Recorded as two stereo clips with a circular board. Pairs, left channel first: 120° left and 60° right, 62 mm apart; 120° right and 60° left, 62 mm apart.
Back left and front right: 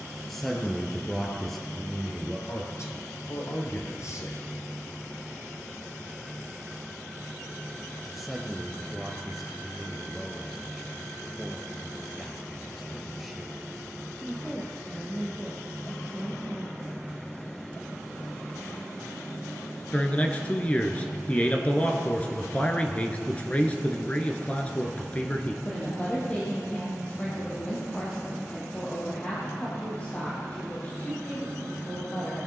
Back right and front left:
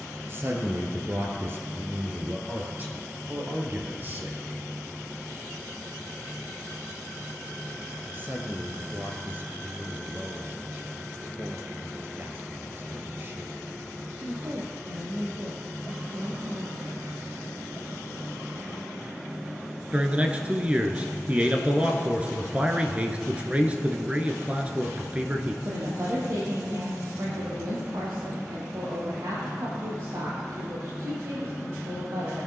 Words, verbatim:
Suddenly, the broadcast meaning were art, for argument's sake. Suddenly, the broadcast meaning were well-intentioned, for fact and shame. 以后的那个呃很好的 During the next two years, he ate up the law course with a fiery haste which raised the degree of classwork to fever heat. For the butter baking pan, sprinkle the minced parsley and pour over half a cup root stock to roast two tablespoonfuls of butter.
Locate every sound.
0.3 s a man speaking: 35° left, 1.8 m
2.5 s a man speaking: 110° left, 2 m
8.1 s a man speaking: 25° left, 1.5 m
14.2 s a woman speaking: 25° left, 2.5 m
19.9 s a man speaking: 90° left, 1.3 m
25.6 s a woman speaking: 60° left, 3.5 m